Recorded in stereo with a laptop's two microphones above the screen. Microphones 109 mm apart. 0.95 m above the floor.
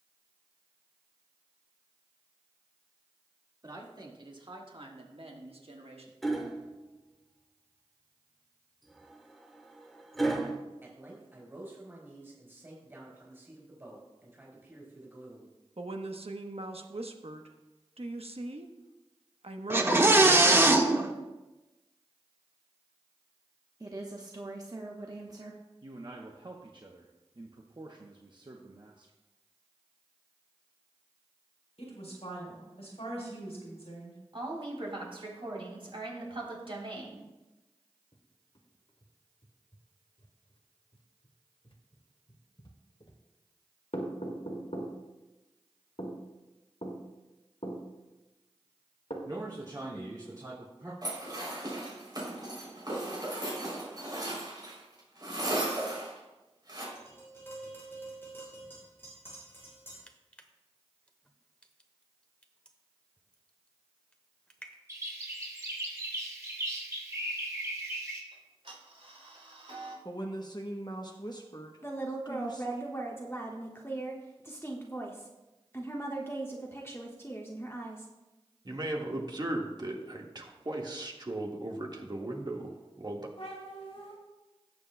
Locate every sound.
3.6 s a man speaking: 40° right (ahead or behind), 1.9 m; by 6.1 s 65° right (ahead or behind), 1.3 m
6.2 s hammering: centre (ahead or behind), 0.8 m
10.8 s a man speaking: 20° right (ahead or behind), 4 m
15.8 s a woman speaking: 65° right (ahead or behind), 1.0 m
19.7 s a scream: 20° right (ahead or behind), 1.3 m
23.8 s a woman speaking: 35° right (ahead or behind), 0.9 m
25.8 s a man speaking: 45° right (ahead or behind), 0.9 m
31.8 s a woman speaking: 75° left (ahead or behind), 3.5 m
34.3 s a woman speaking: 55° right (ahead or behind), 3 m
38.1 s a cupboard door: 50° left (ahead or behind), 0.9 m
43.9 s knocking: 70° left (ahead or behind), 1.9 m
49.2 s a man speaking: 40° right (ahead or behind), 2.5 m
51.0 s dishes clattering: 40° right (ahead or behind), 3.5 m
57.0 s tapping: 20° left (ahead or behind), 3.5 m
60.1 s crushing: 10° left (ahead or behind), 1.0 m
64.9 s a bird: 25° right (ahead or behind), 3 m
68.3 s ticking: 70° right (ahead or behind), 3 m
70.0 s a woman speaking: 40° left (ahead or behind), 0.9 m
71.8 s a woman speaking: 20° left (ahead or behind), 1.2 m
78.7 s a man speaking: 40° right (ahead or behind), 1.6 m
83.4 s a cat meowing: 60° left (ahead or behind), 2 m